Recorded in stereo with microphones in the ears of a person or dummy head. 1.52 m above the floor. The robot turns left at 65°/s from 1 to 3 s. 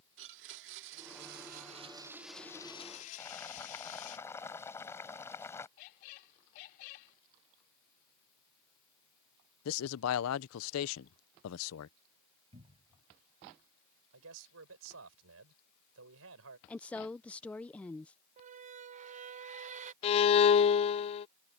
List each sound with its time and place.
0.2 s a blender: 95° right; by 4.2 s 135° left
3.2 s boiling: 15° left (ahead or behind)
5.8 s a squeak: 35° left (ahead or behind)
9.7 s a man speaking: 75° left (ahead or behind)
12.5 s a cupboard door: 30° right (ahead or behind)
14.1 s a man speaking: 80° right
16.7 s a woman speaking: 10° left (ahead or behind)
18.4 s a squeak: 40° right (ahead or behind)
20.0 s a violin: 35° left (ahead or behind)